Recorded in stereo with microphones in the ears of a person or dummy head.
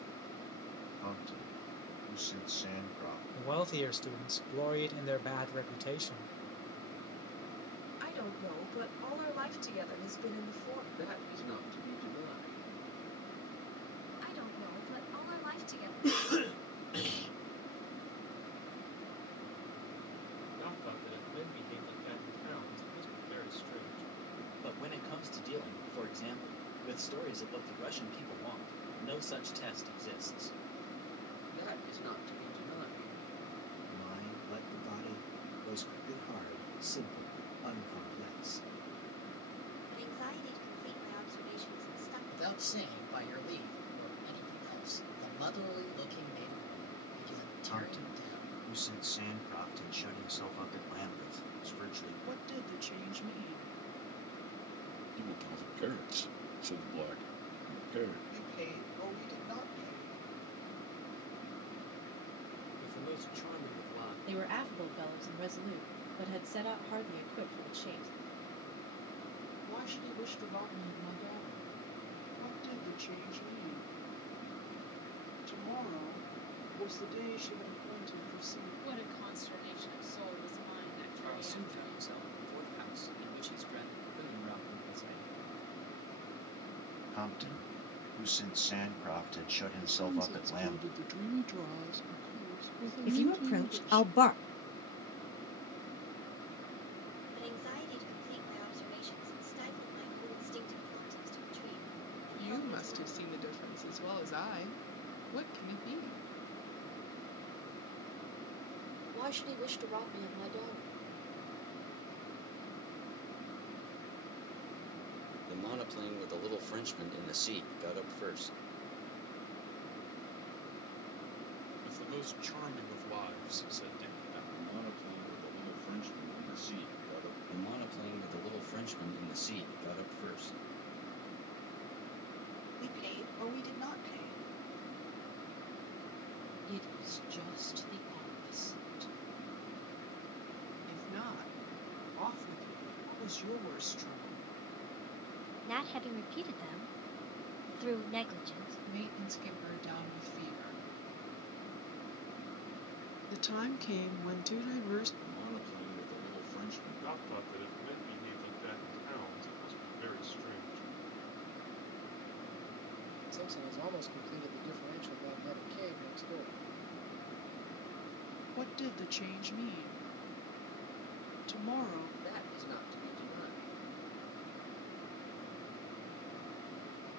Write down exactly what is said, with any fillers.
Wealthier students gloried in their bad reputation. I don't know, but all our life together has been in the fort. That is not to be denied. I don't know, but all our life together. Ralph thought that if men behaved like that in towns, it must be very strange. But when it comes to dealing, for example, with stories of what the Russian people want, no such test exists. That is not to be denied. Mind, like the body, goes quickly hard, simple, uncomplex. But anxiety to complete my observations and stuff. Without saying, by your leave, or anything else, the motherly-looking maiden began tearing down. Who sent Sandcroft and shut himself up at Lambeth? Virtually, what did the change mean? People call them parrots, said the Black. Parrot. We paid, or we did not pay. With the most charming of lot. They were affable fellows and resolute, but had set out hardly equipped for the chase. Why should he wish to rob me of my daughter? What did the change mean? Tomorrow was the day she had appointed for sea. What a consternation of soul was mine that very afternoon. Charles soon found himself before the house in which his friend Boone Ralph had resided. Compton, who sent Sandcroft and shut himself up at Lambeth. The dreamy draws and coves with a if you approach, bush. I'll bark. But anxiety to complete my observations stifled my own instinctive promptings to retreat. And you must have seen the difference as well as I. What can it be? Why should he wish to rob me of my daughter? The monoplane with the little Frenchman in the seat got up first. With the most charming of wives, said Dick. The monoplane with the little Frenchman in the seat got up. The monoplane with the little Frenchman in the seat got up first. We paid, or we did not pay. It is just the opposite. If not, off with your head. What was your worst trouble? Not having repeated them, through negligence. Mate and skipper down with fever. The time came when two diverse... The monoplane with the little Frenchman. Ralph thought that if men behaved like that in towns, it must be very strange. Simpson has almost completed the differential magnetic cave next door. What did the change mean? Tomorrow... That is not to be denied.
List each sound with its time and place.
1.0 s a man speaking: 60° left (ahead or behind), 2.5 m
3.4 s a man speaking: 25° left (ahead or behind), 0.7 m
8.0 s a woman speaking: 65° left (ahead or behind), 2 m
10.9 s a woman speaking: 75° left (ahead or behind), 2.5 m
14.2 s a woman speaking: 75° left (ahead or behind), 2.5 m
16.0 s a cough: 40° left (ahead or behind), 1.7 m
20.6 s a man speaking: 40° left (ahead or behind), 1.8 m
24.6 s a man speaking: 15° left (ahead or behind), 1.7 m
31.5 s a woman speaking: 55° left (ahead or behind), 3 m
33.9 s a man speaking: 40° left (ahead or behind), 3 m
39.9 s a woman speaking: 40° left (ahead or behind), 3 m
42.3 s a man speaking: 70° left (ahead or behind), 2.5 m
47.7 s a man speaking: 30° left (ahead or behind), 2.5 m
52.3 s a woman speaking: 75° right (ahead or behind), 1.2 m
55.2 s a man speaking: 50° right (ahead or behind), 0.6 m
58.3 s a woman speaking: 40° left (ahead or behind), 2.5 m
62.8 s a man speaking: 75° left (ahead or behind), 0.9 m
64.3 s a woman speaking: 50° right (ahead or behind), 1.1 m
69.6 s a woman speaking: 55° left (ahead or behind), 2 m
72.4 s a woman speaking: 50° left (ahead or behind), 3 m
78.8 s a woman speaking: 75° left (ahead or behind), 1.8 m
81.2 s a man speaking: 75° right (ahead or behind), 1.6 m
87.1 s a man speaking: 10° left (ahead or behind), 1.7 m
89.8 s a woman speaking: 15° right (ahead or behind), 0.5 m
93.1 s a woman speaking: 50° left (ahead or behind), 0.5 m
97.3 s a woman speaking: 40° left (ahead or behind), 3 m
102.4 s a woman speaking: 80° left, 0.5 m
109.1 s a woman speaking: 50° right (ahead or behind), 1.3 m
115.5 s a man speaking: 25° right (ahead or behind), 0.8 m
121.8 s a man speaking: 65° right (ahead or behind), 1.2 m
124.5 s a man speaking: 55° right (ahead or behind), 1.2 m
127.5 s a man speaking: 50° left (ahead or behind), 1.8 m
132.8 s a woman speaking: 35° left (ahead or behind), 2.5 m
136.7 s a woman speaking: 10° right (ahead or behind), 1.0 m
140.9 s a woman speaking: 55° right (ahead or behind), 1.2 m
143.1 s a woman speaking: 60° left (ahead or behind), 2.5 m
145.7 s a woman speaking: 5° right (ahead or behind), 0.6 m
148.9 s a woman speaking: 80° right, 1.6 m
153.3 s a woman speaking: 75° left (ahead or behind), 0.6 m
155.2 s a man speaking: 65° left (ahead or behind), 2.5 m
157.0 s a man speaking: 30° left (ahead or behind), 1.8 m
163.3 s a man speaking: 60° right (ahead or behind), 1.0 m
168.6 s a woman speaking: 60° left (ahead or behind), 0.5 m
172.2 s a woman speaking: 60° left (ahead or behind), 0.9 m